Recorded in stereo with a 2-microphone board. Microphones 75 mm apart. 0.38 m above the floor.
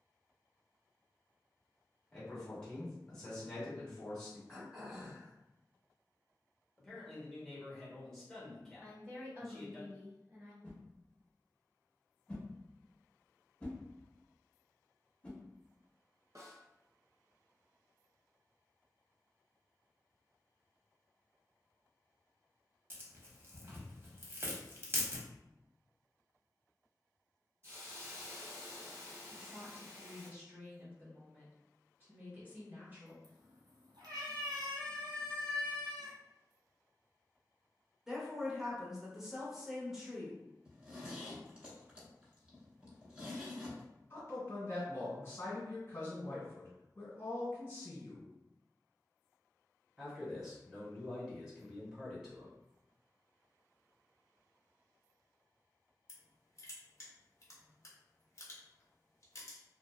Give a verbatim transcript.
April fourteenth, assassinated in Fort Street. Apparently, the new neighbor had only stunned the cat. I'm very ugly, baby, and I'm... The strain of the moment to make it seem natural. Therefore it happens that the self-same tree... Up upon that log, side of your cousin Whitefoot, where all can see you. After this, no new ideas can be imparted to him.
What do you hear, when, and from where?
2.1 s a man speaking: 10° left (ahead or behind), 1.1 m
4.5 s throat clearing: 10° right (ahead or behind), 1.8 m
6.8 s a man speaking: 5° left (ahead or behind), 1.1 m
8.8 s a woman speaking: 30° right (ahead or behind), 1.3 m
10.6 s a whoosh: 15° left (ahead or behind), 0.8 m
16.4 s a snare drum: 50° right (ahead or behind), 0.9 m
22.9 s tearing paper: 30° right (ahead or behind), 0.6 m
27.6 s a hiss: 40° right (ahead or behind), 1.0 m
29.3 s a woman speaking: 25° right (ahead or behind), 1.3 m
33.2 s a cat meowing: 75° right (ahead or behind), 1.3 m
38.1 s a woman speaking: 5° right (ahead or behind), 0.8 m
40.6 s a zipper: 15° right (ahead or behind), 0.7 m
44.1 s a man speaking: 40° left (ahead or behind), 1.6 m
50.0 s a man speaking: centre (ahead or behind), 1.4 m
56.1 s crushing: 45° left (ahead or behind), 0.8 m